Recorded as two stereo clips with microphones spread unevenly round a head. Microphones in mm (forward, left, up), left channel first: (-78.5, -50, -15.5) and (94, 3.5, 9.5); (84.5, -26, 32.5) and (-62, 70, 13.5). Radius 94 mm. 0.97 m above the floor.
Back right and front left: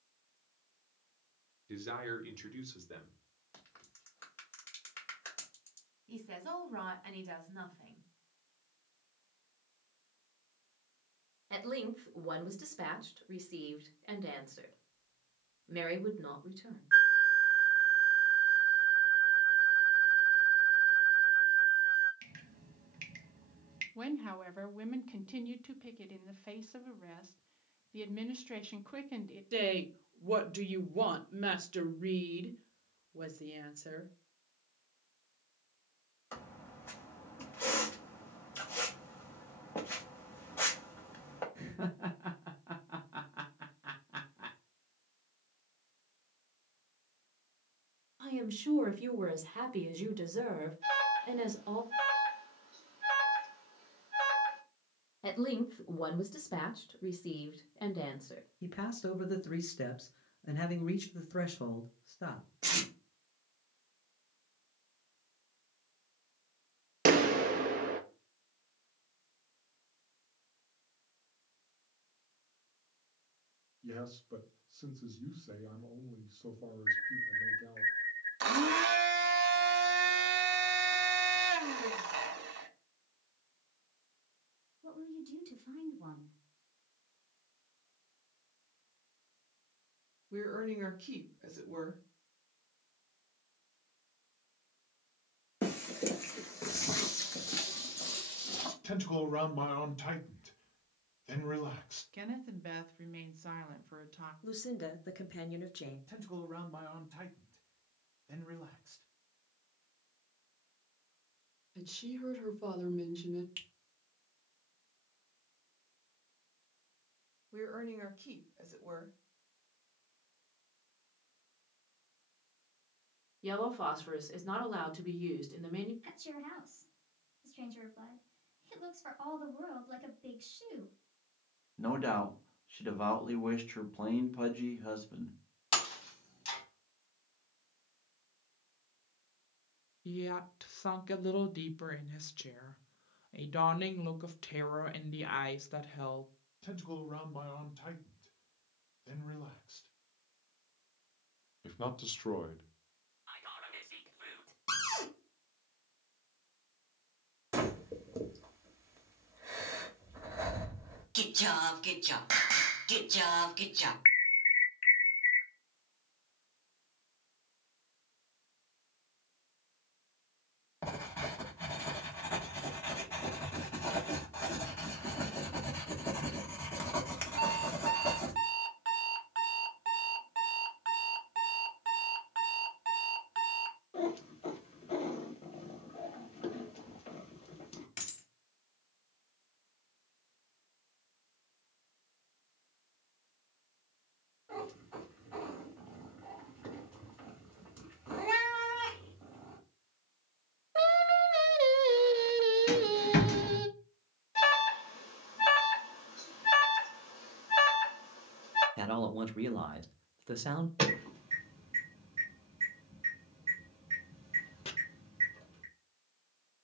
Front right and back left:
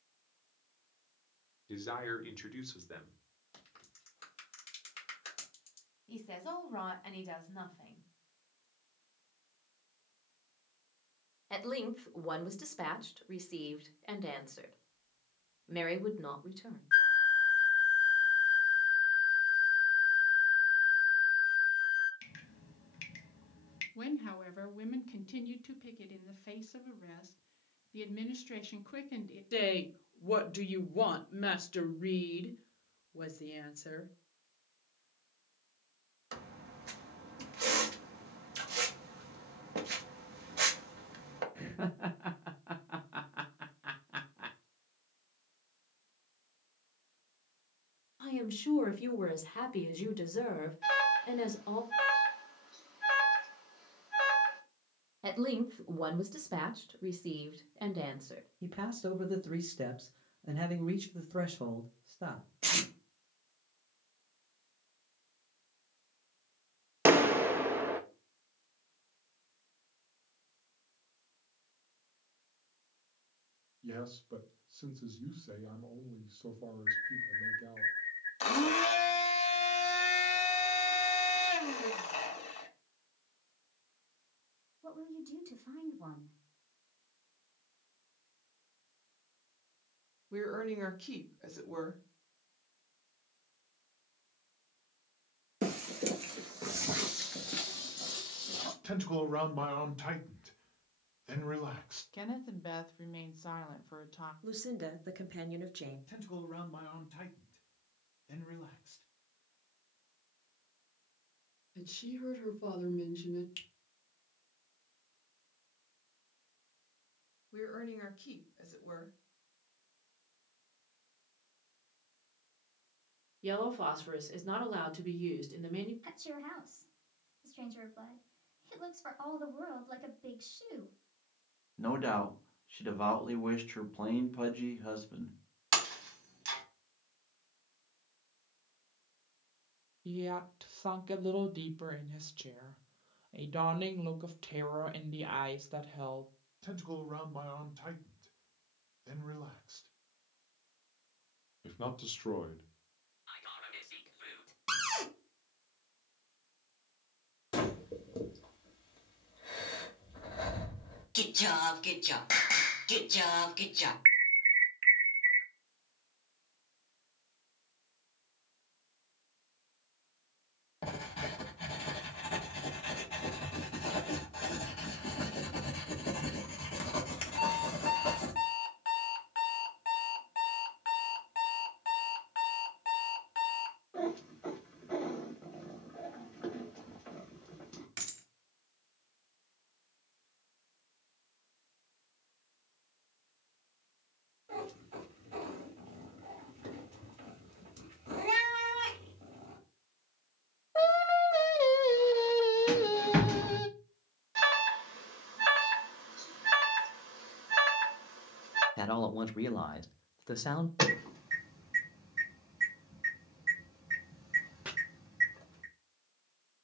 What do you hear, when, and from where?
1.7 s a man speaking: 25° left, 1.0 m; by 3.1 s 80° left, 1.2 m
3.5 s a crack: 90° right, 1.5 m
6.1 s a woman speaking: 35° left, 1.2 m
11.5 s a woman speaking: 55° left, 1.2 m
16.9 s a flute: 60° right, 0.6 m
22.2 s dripping: 30° right, 0.9 m
23.9 s a woman speaking: 70° right, 0.6 m
29.5 s a woman speaking: 20° right, 0.7 m
36.3 s a squeak: 120° left, 0.8 m
41.5 s laughter: 95° left, 0.6 m
48.2 s a woman speaking: 20° right, 0.9 m
50.8 s an alarm: 70° left, 1.2 m
55.2 s a woman speaking: 175° left, 0.5 m
58.6 s a man speaking: 160° right, 0.6 m
62.6 s tape being pulled: 90° left, 1.3 m
67.0 s a clap: 70° left, 0.6 m
73.8 s a man speaking: 90° left, 1.2 m
76.9 s an alarm: 95° right, 1.1 m
78.4 s a blender: 15° left, 0.7 m
84.8 s a woman speaking: 75° left, 1.4 m
90.3 s a woman speaking: 65° left, 1.0 m
95.6 s footsteps: 115° left, 1.2 m; by 98.7 s 80° right, 1.4 m
98.8 s a man speaking: 135° right, 1.2 m
102.1 s a woman speaking: 25° left, 0.6 m
104.4 s a woman speaking: 170° left, 0.8 m
106.1 s a man speaking: 60° right, 0.8 m
111.8 s a woman speaking: 75° right, 1.3 m
113.6 s a finger snap: 65° right, 1.2 m
117.5 s a woman speaking: 60° right, 1.1 m
123.4 s a woman speaking: 110° left, 1.4 m
126.0 s a woman speaking: 80° left, 1.9 m
131.8 s a man speaking: 120° right, 0.8 m
135.7 s breaking glass: 130° left, 1.4 m
140.1 s a woman speaking: 155° right, 0.5 m
146.6 s a man speaking: straight behind, 0.8 m
151.6 s a man speaking: 100° right, 0.6 m
153.3 s whispering: 65° right, 0.8 m
154.7 s a cupboard door: 140° right, 0.8 m
157.5 s breathing: 25° right, 0.8 m
161.2 s singing: 5° left, 0.9 m
164.1 s an alarm: 170° left, 0.6 m
170.8 s writing: 90° right, 1.3 m
177.4 s an alarm clock: straight ahead, 0.9 m
183.9 s a cat meowing: 110° right, 0.9 m
188.0 s a dropped coin: 150° left, 1.0 m
194.5 s a cat meowing: 95° left, 2.0 m
200.8 s singing: 35° left, 0.5 m
202.7 s a rattle: 125° right, 1.0 m
204.3 s an alarm: 140° left, 1.1 m
208.8 s a man speaking: 5° left, 0.5 m
210.8 s an alarm: 80° left, 1.9 m
214.7 s chopping: 140° right, 0.6 m